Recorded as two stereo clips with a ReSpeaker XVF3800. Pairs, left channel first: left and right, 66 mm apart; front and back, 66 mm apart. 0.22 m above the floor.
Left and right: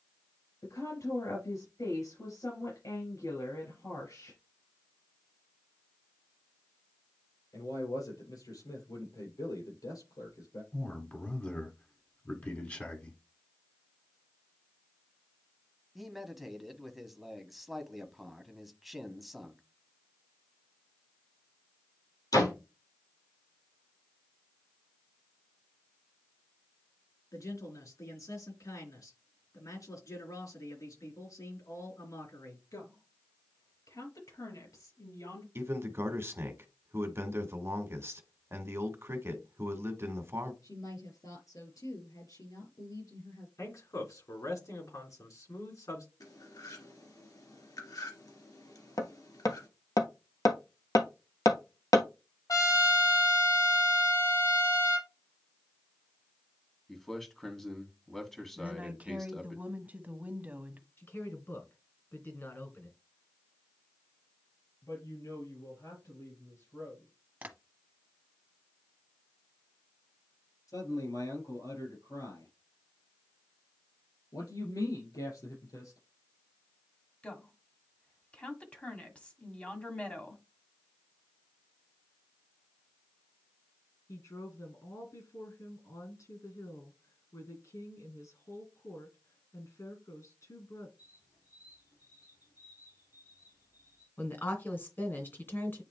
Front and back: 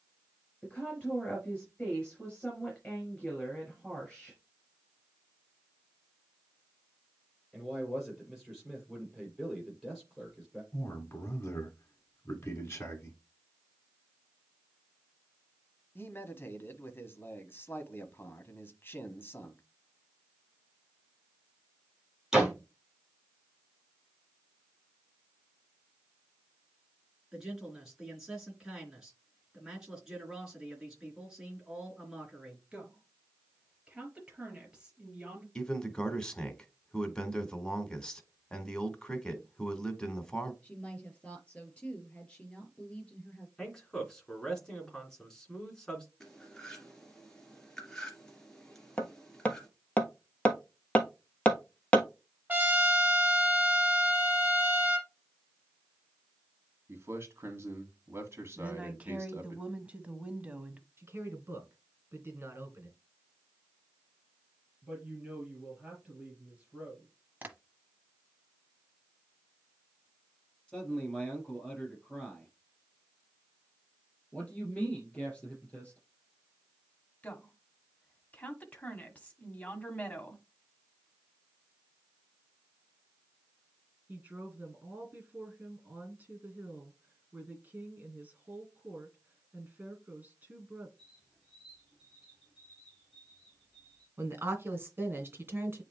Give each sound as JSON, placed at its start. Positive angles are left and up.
{"t": 0.6, "sound": "a woman speaking", "azimuth_deg": 75, "distance_m": 4.5}
{"t": 7.5, "sound": "a man speaking", "azimuth_deg": 90, "distance_m": 7.0}
{"t": 10.7, "sound": "a man speaking", "azimuth_deg": 40, "distance_m": 1.5}
{"t": 15.9, "sound": "a man speaking", "azimuth_deg": -5, "distance_m": 1.1}
{"t": 22.3, "sound": "a door slam", "azimuth_deg": 95, "distance_m": 4.5}
{"t": 27.3, "sound": "a man speaking", "azimuth_deg": 100, "distance_m": 3.5}
{"t": 32.7, "sound": "a woman speaking", "azimuth_deg": 105, "distance_m": 4.0}
{"t": 35.5, "sound": "a man speaking", "azimuth_deg": -70, "distance_m": 1.5}
{"t": 40.6, "sound": "a woman speaking", "azimuth_deg": 70, "distance_m": 4.5}
{"t": 43.6, "sound": "a man speaking", "azimuth_deg": 80, "distance_m": 3.0}
{"t": 46.2, "sound": "cutlery clinking", "azimuth_deg": 80, "distance_m": 2.0}
{"t": 49.0, "sound": "hammering", "azimuth_deg": 65, "distance_m": 1.1}
{"t": 52.5, "sound": "a trumpet", "azimuth_deg": 115, "distance_m": 3.0}
{"t": 56.9, "sound": "a man speaking", "azimuth_deg": 175, "distance_m": 1.9}
{"t": 58.6, "sound": "a woman speaking", "azimuth_deg": -130, "distance_m": 1.1}
{"t": 61.0, "sound": "a man speaking", "azimuth_deg": 140, "distance_m": 2.5}
{"t": 64.8, "sound": "a woman speaking", "azimuth_deg": 110, "distance_m": 3.5}
{"t": 67.4, "sound": "tapping", "azimuth_deg": -135, "distance_m": 1.1}
{"t": 70.7, "sound": "a man speaking", "azimuth_deg": 80, "distance_m": 5.0}
{"t": 74.3, "sound": "a man speaking", "azimuth_deg": 75, "distance_m": 5.0}
{"t": 77.2, "sound": "a woman speaking", "azimuth_deg": 35, "distance_m": 1.6}
{"t": 84.1, "sound": "a woman speaking", "azimuth_deg": 120, "distance_m": 3.5}
{"t": 91.0, "sound": "a squeak", "azimuth_deg": 90, "distance_m": 5.5}
{"t": 94.2, "sound": "a woman speaking", "azimuth_deg": 140, "distance_m": 2.5}